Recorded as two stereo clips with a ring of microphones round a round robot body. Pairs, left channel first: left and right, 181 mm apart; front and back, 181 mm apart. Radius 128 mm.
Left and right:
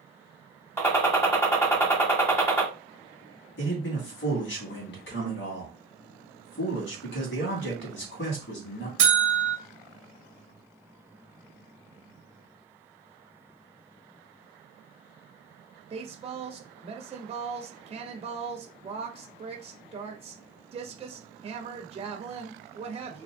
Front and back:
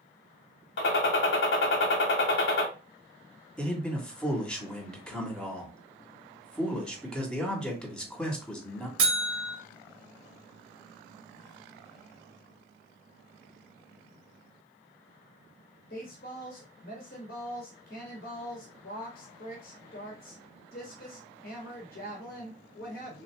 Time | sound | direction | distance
0.8 | a gunshot | 10° left | 1.4 m
3.6 | a man speaking | 85° left | 1.9 m
9.0 | a buzzer | 140° right | 0.7 m
15.9 | a woman speaking | 35° right | 0.9 m